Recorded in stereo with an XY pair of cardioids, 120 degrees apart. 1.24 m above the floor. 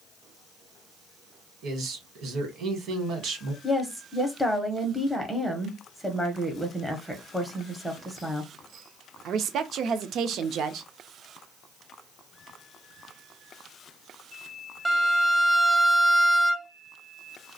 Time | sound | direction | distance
1.6 | a man speaking | 60° right | 1.1 m
3.6 | a woman speaking | 5° left | 0.7 m
9.2 | a woman speaking | 60° right | 0.5 m
14.8 | a violin | 10° right | 0.5 m